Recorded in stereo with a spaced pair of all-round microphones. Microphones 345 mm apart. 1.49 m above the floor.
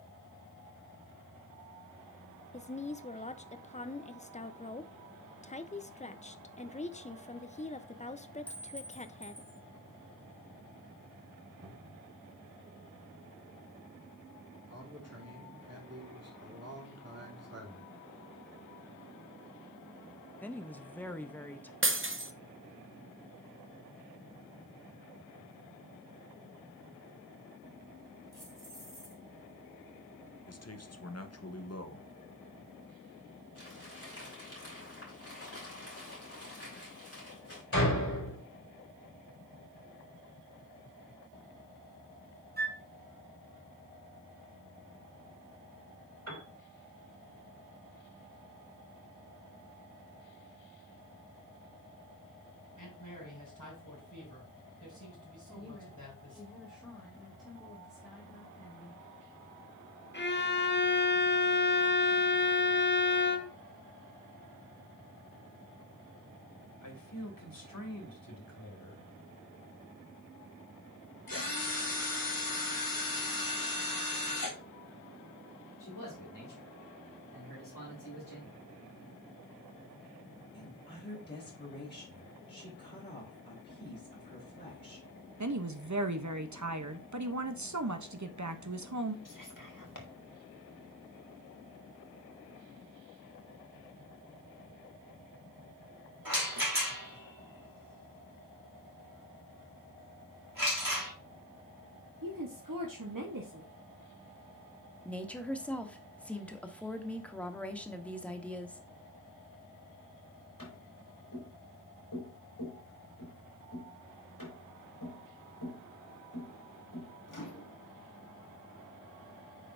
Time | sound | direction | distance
2.5 | a woman speaking | 20° left (ahead or behind) | 0.6 m
8.5 | a clink | 5° left (ahead or behind) | 0.8 m
11.6 | a cupboard door | 45° right (ahead or behind) | 2 m
14.7 | a man speaking | 45° right (ahead or behind) | 3 m
20.4 | a woman speaking | 5° left (ahead or behind) | 0.6 m
21.8 | breaking glass | 35° right (ahead or behind) | 0.7 m
28.3 | keys jangling | 25° left (ahead or behind) | 4 m
30.5 | a man speaking | 45° left (ahead or behind) | 0.9 m
33.5 | crumpling | 40° left (ahead or behind) | 5 m
37.7 | a door slam | 40° left (ahead or behind) | 5.5 m
42.6 | a flute | 25° right (ahead or behind) | 1.0 m
46.3 | a piano | 45° right (ahead or behind) | 3 m
52.8 | a man speaking | 60° left (ahead or behind) | 5 m
55.5 | a woman speaking | 10° left (ahead or behind) | 3 m
60.1 | a violin | 30° left (ahead or behind) | 1.0 m
66.8 | a man speaking | 70° left (ahead or behind) | 2 m
71.3 | a drill | 80° left | 3 m
75.8 | a man speaking | 65° left (ahead or behind) | 3.5 m
80.5 | a woman speaking | 30° left (ahead or behind) | 3.5 m
85.4 | a woman speaking | 55° right (ahead or behind) | 0.7 m
89.2 | whispering | 65° left (ahead or behind) | 2.0 m
96.2 | a rattle | 70° right (ahead or behind) | 2.5 m
102.2 | a woman speaking | 65° right (ahead or behind) | 1.1 m
105.0 | a woman speaking | 5° left (ahead or behind) | 1.2 m
110.6 | tapping | 80° left | 5 m
117.3 | a microwave | 65° left (ahead or behind) | 1.7 m